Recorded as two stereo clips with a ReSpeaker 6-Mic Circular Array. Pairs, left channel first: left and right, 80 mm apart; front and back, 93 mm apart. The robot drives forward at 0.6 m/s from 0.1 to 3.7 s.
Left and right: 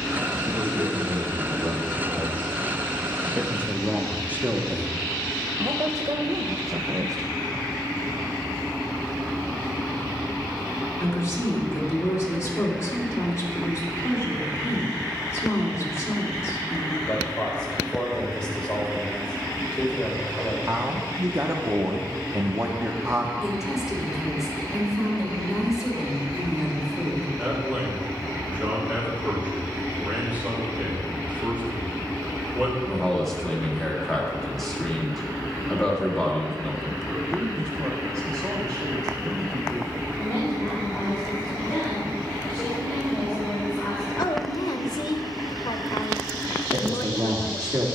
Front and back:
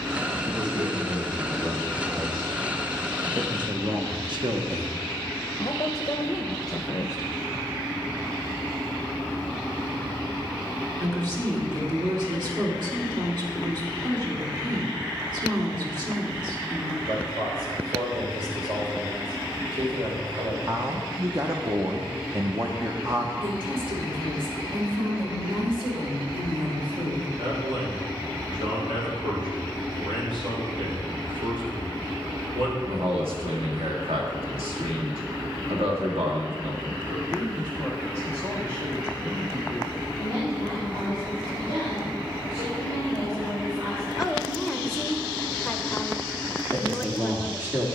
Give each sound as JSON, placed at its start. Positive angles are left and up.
{"t": 0.5, "sound": "a man speaking", "azimuth_deg": -150, "distance_m": 5.0}
{"t": 3.4, "sound": "a man speaking", "azimuth_deg": -150, "distance_m": 1.1}
{"t": 5.6, "sound": "a woman speaking", "azimuth_deg": -50, "distance_m": 0.7}
{"t": 11.0, "sound": "a woman speaking", "azimuth_deg": 145, "distance_m": 3.0}
{"t": 17.1, "sound": "a man speaking", "azimuth_deg": 165, "distance_m": 3.5}
{"t": 20.7, "sound": "a man speaking", "azimuth_deg": -135, "distance_m": 0.8}
{"t": 23.4, "sound": "a woman speaking", "azimuth_deg": -175, "distance_m": 4.5}
{"t": 27.4, "sound": "a man speaking", "azimuth_deg": -160, "distance_m": 4.5}
{"t": 32.9, "sound": "a man speaking", "azimuth_deg": 175, "distance_m": 1.8}
{"t": 37.3, "sound": "a man speaking", "azimuth_deg": -130, "distance_m": 1.6}
{"t": 40.1, "sound": "a woman speaking", "azimuth_deg": 160, "distance_m": 4.0}
{"t": 44.2, "sound": "a woman speaking", "azimuth_deg": 95, "distance_m": 0.6}
{"t": 46.7, "sound": "a man speaking", "azimuth_deg": -115, "distance_m": 2.5}